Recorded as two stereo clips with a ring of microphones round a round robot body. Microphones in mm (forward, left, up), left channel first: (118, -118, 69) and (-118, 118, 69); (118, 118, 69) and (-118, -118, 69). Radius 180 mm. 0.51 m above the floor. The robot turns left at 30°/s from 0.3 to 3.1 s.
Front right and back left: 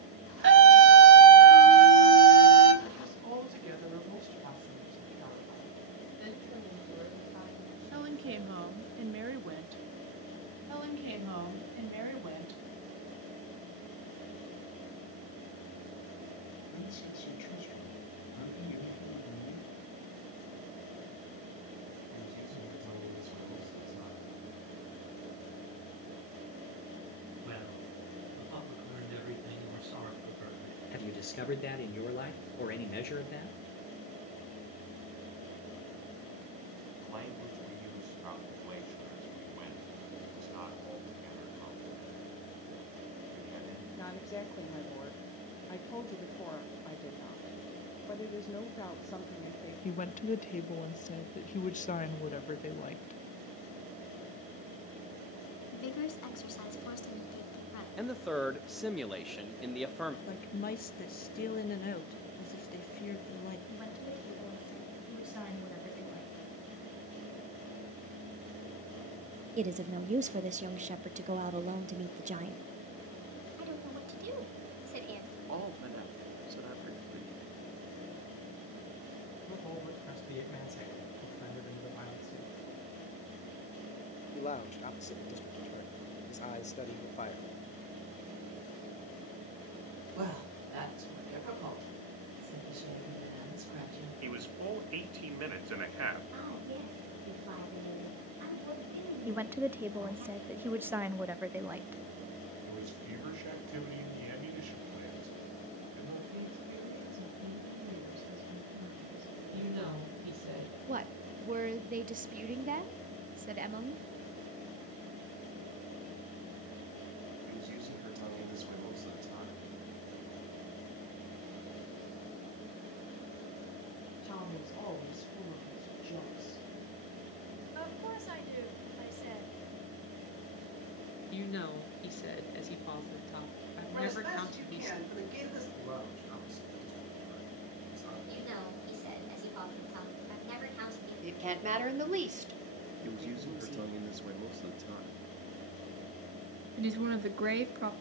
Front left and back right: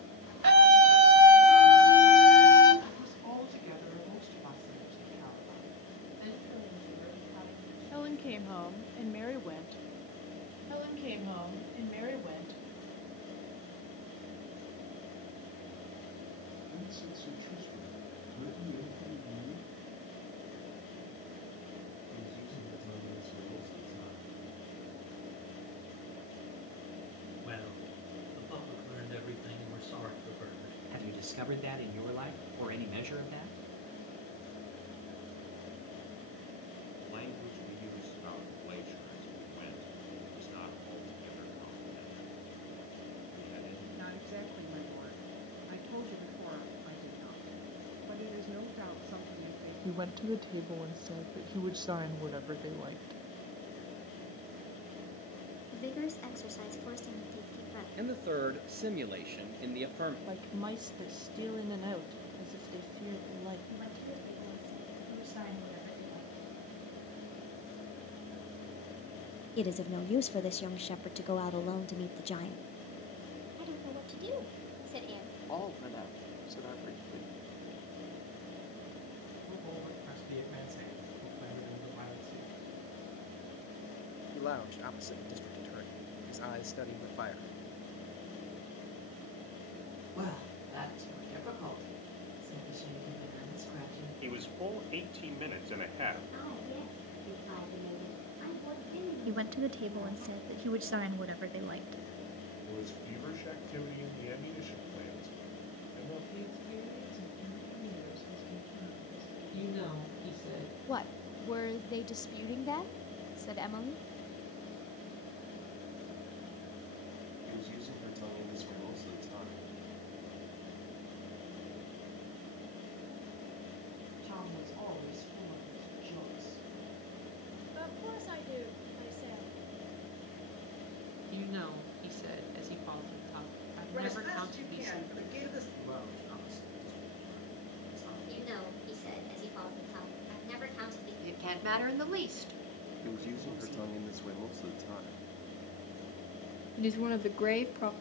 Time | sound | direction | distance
0.4 | a scream | 170° right | 2.5 m
2.8 | a woman speaking | 170° right | 4.5 m
6.2 | a woman speaking | 165° right | 3 m
7.9 | a woman speaking | 130° left | 0.8 m
10.7 | a woman speaking | 160° left | 3.5 m
16.7 | a man speaking | 60° right | 4 m
22.1 | a man speaking | 120° left | 5.5 m
27.4 | a man speaking | 135° left | 7.5 m
30.9 | a man speaking | 105° right | 1.6 m
37.0 | a man speaking | 115° left | 4.5 m
44.0 | a woman speaking | 120° right | 1.1 m
49.8 | a woman speaking | 75° right | 0.7 m
55.7 | a woman speaking | 35° right | 2.5 m
58.0 | a man speaking | 135° right | 0.7 m
60.3 | a woman speaking | 70° right | 0.8 m
63.7 | a woman speaking | 140° right | 4.5 m
69.6 | a woman speaking | 95° left | 0.7 m
73.6 | a woman speaking | 155° left | 1.7 m
75.5 | a woman speaking | 120° left | 1.3 m
79.5 | a man speaking | 125° right | 4.5 m
84.3 | a man speaking | 15° left | 0.9 m
90.2 | a woman speaking | 145° left | 7 m
94.2 | a man speaking | 155° left | 1.8 m
96.3 | a woman speaking | 155° left | 7 m
99.2 | a woman speaking | 145° right | 0.8 m
102.7 | a man speaking | 125° left | 3 m
106.3 | a woman speaking | 120° left | 7.5 m
109.5 | a woman speaking | 115° left | 5.5 m
110.9 | a woman speaking | 110° left | 0.7 m
117.5 | a man speaking | 150° left | 4.5 m
124.2 | a woman speaking | 120° right | 3.5 m
127.8 | a woman speaking | 150° left | 2.5 m
131.3 | a woman speaking | 95° right | 1.6 m
133.9 | a man speaking | 160° left | 7.5 m
135.8 | a man speaking | 175° right | 4.5 m
138.3 | a woman speaking | 135° left | 9 m
141.2 | a woman speaking | 160° right | 1.8 m
143.0 | a man speaking | 120° left | 0.9 m
146.8 | a woman speaking | 100° left | 0.9 m